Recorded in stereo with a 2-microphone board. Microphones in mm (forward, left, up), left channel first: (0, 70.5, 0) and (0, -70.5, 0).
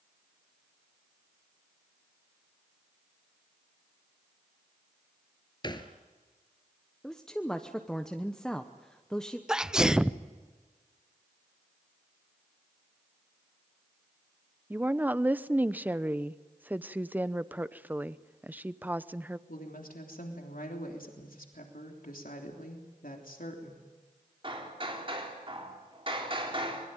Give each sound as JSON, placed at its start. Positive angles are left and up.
{"t": 5.6, "sound": "a thud", "side_deg": 35, "distance_m": 1.8}
{"t": 7.0, "sound": "a woman speaking", "side_deg": 5, "distance_m": 1.0}
{"t": 9.5, "sound": "a sneeze", "side_deg": -5, "distance_m": 0.8}
{"t": 14.7, "sound": "a woman speaking", "side_deg": -10, "distance_m": 0.8}
{"t": 19.5, "sound": "a woman speaking", "side_deg": 80, "distance_m": 3.5}
{"t": 24.4, "sound": "hammering", "side_deg": -40, "distance_m": 3.5}